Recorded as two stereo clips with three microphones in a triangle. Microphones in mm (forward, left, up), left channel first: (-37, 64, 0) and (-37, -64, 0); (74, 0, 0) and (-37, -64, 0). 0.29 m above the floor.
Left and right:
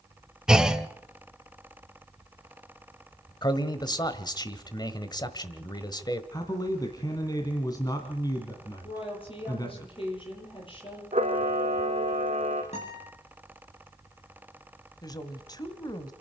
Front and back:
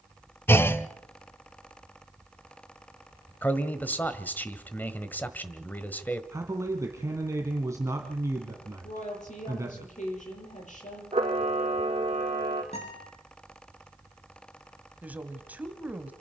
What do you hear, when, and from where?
0.5 s a clunk: 15° right, 1.0 m
3.4 s a man speaking: 95° left, 1.4 m
6.3 s a man speaking: 145° left, 2 m
8.8 s a woman speaking: 45° left, 9 m
11.1 s a camera shutter: 110° right, 2.5 m
12.7 s a guitar: 60° left, 6.5 m
15.0 s a woman speaking: 135° left, 1.6 m